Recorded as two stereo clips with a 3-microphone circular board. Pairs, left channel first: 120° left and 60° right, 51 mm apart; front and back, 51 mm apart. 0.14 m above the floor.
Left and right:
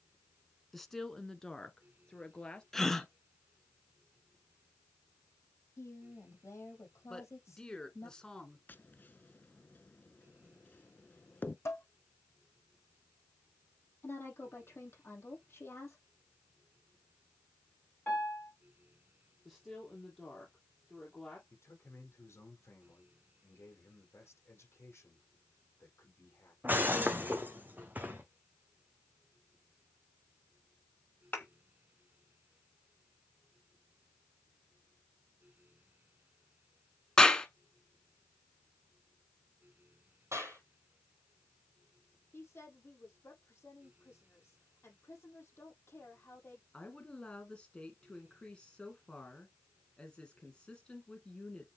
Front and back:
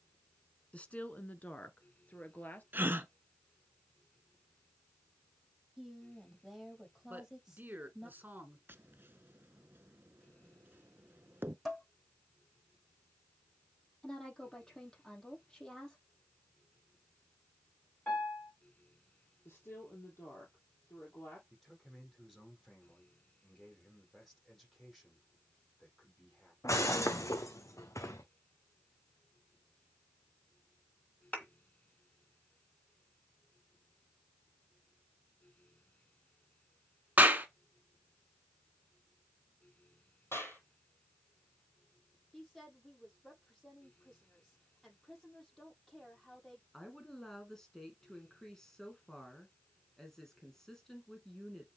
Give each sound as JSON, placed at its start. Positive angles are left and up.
{"t": 0.7, "sound": "a woman speaking", "azimuth_deg": 35, "distance_m": 1.1}
{"t": 2.7, "sound": "a gasp", "azimuth_deg": -160, "distance_m": 0.9}
{"t": 5.8, "sound": "a woman speaking", "azimuth_deg": 90, "distance_m": 5.0}
{"t": 7.1, "sound": "a man speaking", "azimuth_deg": -175, "distance_m": 1.6}
{"t": 8.7, "sound": "tapping", "azimuth_deg": 155, "distance_m": 0.5}
{"t": 11.7, "sound": "dishes clattering", "azimuth_deg": 90, "distance_m": 5.0}
{"t": 14.0, "sound": "a woman speaking", "azimuth_deg": 75, "distance_m": 4.5}
{"t": 18.1, "sound": "a piano", "azimuth_deg": 65, "distance_m": 5.0}
{"t": 19.4, "sound": "a woman speaking", "azimuth_deg": 40, "distance_m": 3.5}
{"t": 21.5, "sound": "a man speaking", "azimuth_deg": 85, "distance_m": 5.0}
{"t": 26.6, "sound": "breaking glass", "azimuth_deg": -5, "distance_m": 1.4}
{"t": 31.3, "sound": "a thud", "azimuth_deg": 65, "distance_m": 6.0}
{"t": 37.2, "sound": "a clap", "azimuth_deg": -175, "distance_m": 1.3}
{"t": 40.3, "sound": "a clap", "azimuth_deg": -35, "distance_m": 3.0}
{"t": 42.3, "sound": "a woman speaking", "azimuth_deg": 80, "distance_m": 5.0}
{"t": 46.7, "sound": "a woman speaking", "azimuth_deg": 70, "distance_m": 1.7}